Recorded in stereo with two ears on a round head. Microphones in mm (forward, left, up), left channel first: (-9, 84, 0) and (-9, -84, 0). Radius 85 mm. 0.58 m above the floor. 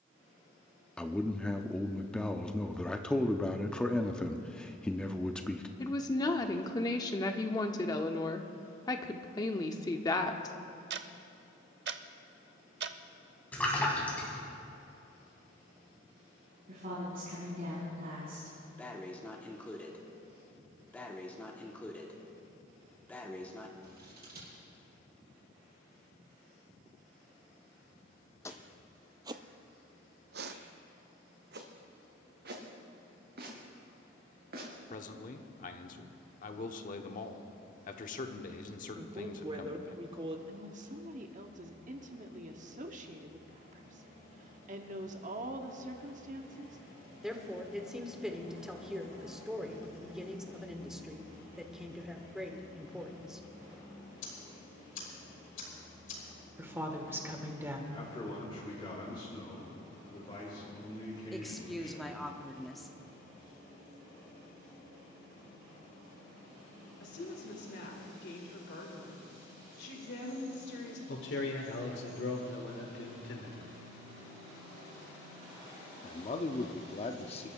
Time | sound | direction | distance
1.0 | a man speaking | 5° left (ahead or behind) | 0.7 m
5.8 | a woman speaking | 20° left (ahead or behind) | 0.9 m
10.9 | ticking | 65° right (ahead or behind) | 0.7 m
13.5 | a splash | 10° left (ahead or behind) | 3 m
16.7 | a woman speaking | 50° right (ahead or behind) | 4.5 m
18.8 | breathing | 10° left (ahead or behind) | 1.5 m
23.8 | scissors | 55° right (ahead or behind) | 6 m
28.4 | footsteps | 15° left (ahead or behind) | 1.1 m
34.9 | a man speaking | 45° left (ahead or behind) | 1.1 m
38.9 | a woman speaking | 30° right (ahead or behind) | 1.7 m
40.5 | a woman speaking | 40° right (ahead or behind) | 1.2 m
47.2 | a woman speaking | 5° right (ahead or behind) | 1.5 m
54.2 | ticking | 75° left (ahead or behind) | 6 m
56.6 | a woman speaking | 15° right (ahead or behind) | 1.9 m
57.9 | a man speaking | 25° left (ahead or behind) | 2.5 m
61.3 | a woman speaking | centre (ahead or behind) | 1.0 m
67.0 | a woman speaking | 65° left (ahead or behind) | 2.5 m
71.1 | a man speaking | 65° left (ahead or behind) | 1.5 m
76.0 | a man speaking | 30° left (ahead or behind) | 0.9 m